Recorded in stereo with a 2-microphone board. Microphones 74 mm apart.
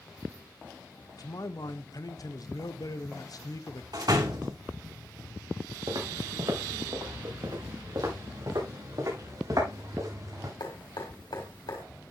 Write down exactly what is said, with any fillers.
To my mind, Pennington is no better than that sneak of a...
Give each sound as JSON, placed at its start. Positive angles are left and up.
{"t": 1.2, "sound": "a man speaking", "side_deg": 55, "distance_m": 1.1}
{"t": 3.9, "sound": "a door slam", "side_deg": -60, "distance_m": 3.0}
{"t": 5.9, "sound": "footsteps", "side_deg": -70, "distance_m": 4.5}
{"t": 10.6, "sound": "dripping", "side_deg": 80, "distance_m": 5.0}